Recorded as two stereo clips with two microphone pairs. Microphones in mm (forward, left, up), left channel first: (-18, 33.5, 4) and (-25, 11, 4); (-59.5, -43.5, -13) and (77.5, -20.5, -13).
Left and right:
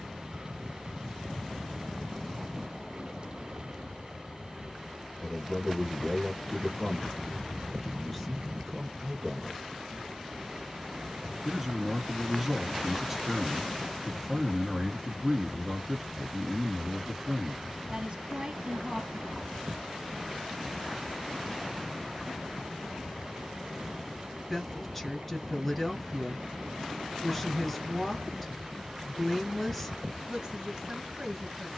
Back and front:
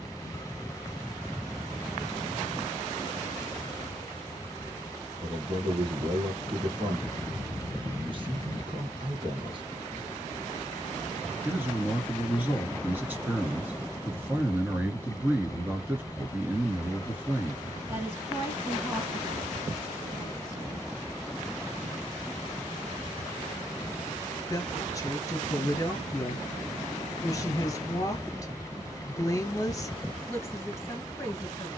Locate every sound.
5.2 s a man speaking: straight ahead, 2.0 m
11.4 s a man speaking: 40° right, 1.5 m
17.9 s a woman speaking: 60° right, 2 m
24.5 s a woman speaking: 150° left, 1.3 m
30.3 s a woman speaking: 130° right, 1.7 m